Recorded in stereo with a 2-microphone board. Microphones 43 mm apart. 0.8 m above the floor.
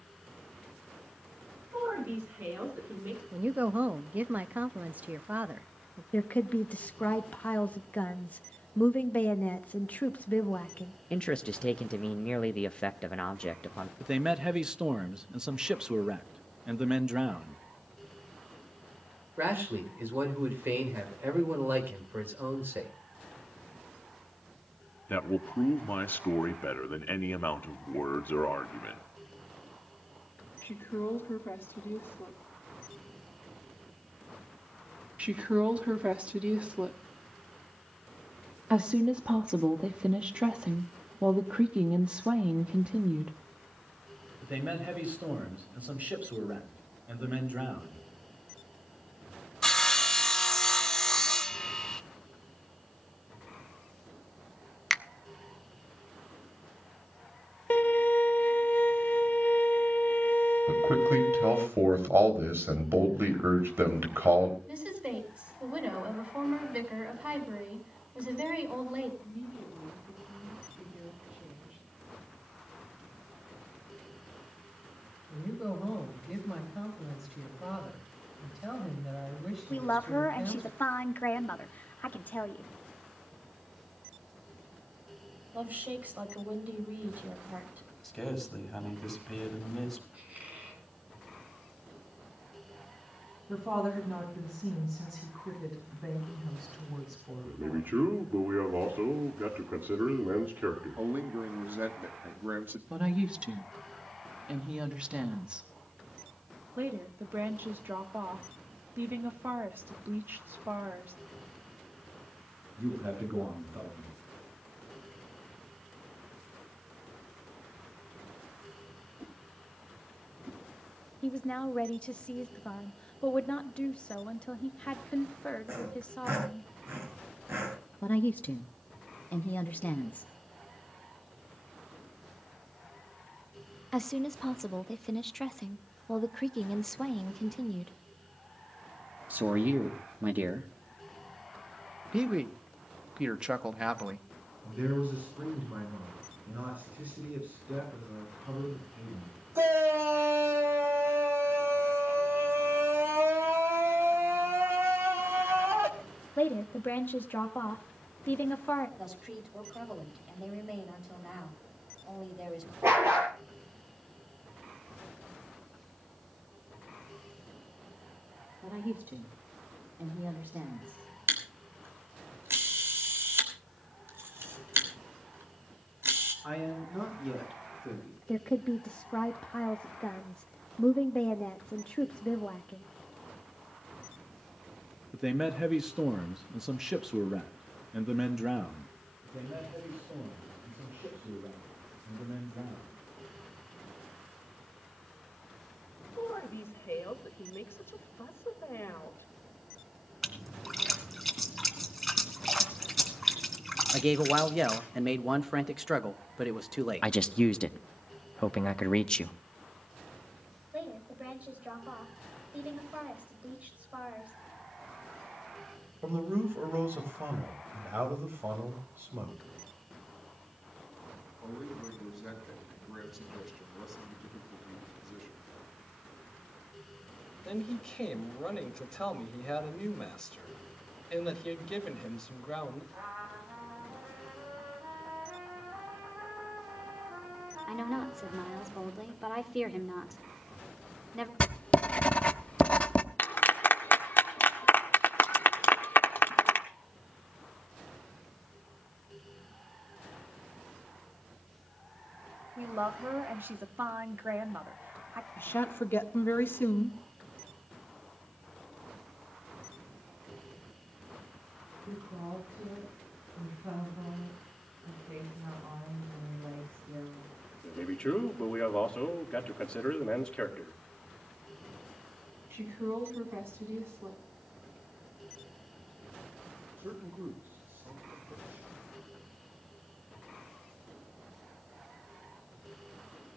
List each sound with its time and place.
1.7 s a woman speaking: 65° right (ahead or behind), 9 m; by 3.2 s 60° right (ahead or behind), 9.5 m
3.3 s a woman speaking: 40° right (ahead or behind), 0.6 m
6.1 s a woman speaking: 40° left (ahead or behind), 1.1 m
11.1 s a man speaking: 25° left (ahead or behind), 0.5 m
14.0 s a man speaking: 20° right (ahead or behind), 0.7 m
19.4 s a man speaking: 60° right (ahead or behind), 4 m
25.1 s a man speaking: 50° left (ahead or behind), 1.1 m
30.6 s a woman speaking: 70° left (ahead or behind), 2 m
35.2 s a woman speaking: 30° right (ahead or behind), 1.5 m
38.7 s a woman speaking: 30° right (ahead or behind), 0.9 m
44.4 s a man speaking: 40° right (ahead or behind), 4.5 m
49.6 s sawing: 15° left (ahead or behind), 0.6 m
54.9 s a finger snap: 5° left (ahead or behind), 0.6 m
57.7 s a violin: 50° left (ahead or behind), 0.6 m
60.7 s a man speaking: 75° right (ahead or behind), 4 m
64.7 s a woman speaking: 35° right (ahead or behind), 7 m
69.2 s a woman speaking: 30° right (ahead or behind), 9.5 m
75.3 s a woman speaking: 5° right (ahead or behind), 3.5 m
79.7 s a woman speaking: 50° left (ahead or behind), 1.2 m
85.5 s a woman speaking: 45° right (ahead or behind), 4.5 m
88.0 s a man speaking: 5° left (ahead or behind), 5.5 m
90.1 s a squeak: 40° right (ahead or behind), 5 m
93.5 s a woman speaking: 20° right (ahead or behind), 5.5 m
97.4 s a man speaking: 60° right (ahead or behind), 2.5 m
101.0 s a man speaking: 55° right (ahead or behind), 1.7 m
102.9 s a woman speaking: 25° right (ahead or behind), 1.5 m
106.8 s a woman speaking: 65° right (ahead or behind), 1.7 m
112.8 s a man speaking: 70° right (ahead or behind), 7.5 m
119.2 s a whoosh: 50° right (ahead or behind), 9 m
121.2 s a woman speaking: 30° left (ahead or behind), 1.1 m
125.7 s sawing: 70° right (ahead or behind), 9.5 m
128.0 s a woman speaking: 45° left (ahead or behind), 0.7 m
133.9 s a woman speaking: 5° left (ahead or behind), 0.8 m
139.3 s a man speaking: 50° right (ahead or behind), 1.5 m
142.1 s a man speaking: 20° right (ahead or behind), 1.0 m
144.6 s a man speaking: 40° right (ahead or behind), 9.5 m
149.6 s a shout: 85° right, 4 m
156.4 s a woman speaking: 55° left (ahead or behind), 1.3 m
159.0 s a woman speaking: 15° right (ahead or behind), 5 m
162.8 s a dog barking: 80° right, 7 m
168.6 s a woman speaking: 60° right (ahead or behind), 2 m
171.3 s a camera shutter: 75° right (ahead or behind), 3 m
176.4 s a man speaking: 25° right (ahead or behind), 8.5 m
178.3 s a woman speaking: 25° left (ahead or behind), 0.8 m
185.1 s a man speaking: 15° right (ahead or behind), 0.8 m
189.2 s a man speaking: 60° right (ahead or behind), 6 m
196.2 s a woman speaking: 80° left, 3 m
200.2 s a splash: 5° left (ahead or behind), 1.9 m
203.9 s a man speaking: 10° right (ahead or behind), 0.8 m
207.0 s a man speaking: 20° left (ahead or behind), 0.8 m
210.7 s a woman speaking: 40° right (ahead or behind), 4.5 m
216.0 s a man speaking: 65° right (ahead or behind), 4.5 m
221.4 s a man speaking: 10° right (ahead or behind), 6 m
227.4 s a man speaking: 15° left (ahead or behind), 3 m
232.9 s a trumpet: 60° right (ahead or behind), 7 m
237.7 s a woman speaking: 5° right (ahead or behind), 1.6 m
241.4 s writing: 30° left (ahead or behind), 0.7 m
243.2 s a clap: 60° left (ahead or behind), 1.3 m
252.6 s a woman speaking: 60° right (ahead or behind), 1.3 m
255.4 s a woman speaking: 65° left (ahead or behind), 1.9 m
261.9 s a woman speaking: 85° right, 10 m
267.6 s a man speaking: 25° left (ahead or behind), 2 m
272.5 s a woman speaking: 75° right (ahead or behind), 5.5 m
276.8 s a man speaking: 60° right (ahead or behind), 3 m